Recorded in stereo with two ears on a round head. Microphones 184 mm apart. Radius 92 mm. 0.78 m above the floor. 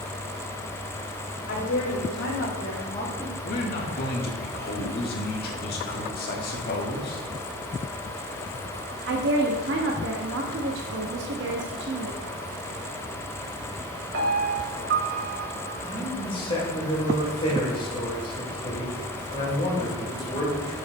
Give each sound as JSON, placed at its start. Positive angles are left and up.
{"t": 1.5, "sound": "a woman speaking", "side_deg": 75, "distance_m": 2.5}
{"t": 3.4, "sound": "a man speaking", "side_deg": 50, "distance_m": 1.7}
{"t": 9.1, "sound": "a woman speaking", "side_deg": -60, "distance_m": 0.9}
{"t": 14.1, "sound": "a piano", "side_deg": -65, "distance_m": 1.3}
{"t": 15.8, "sound": "a man speaking", "side_deg": 25, "distance_m": 3.0}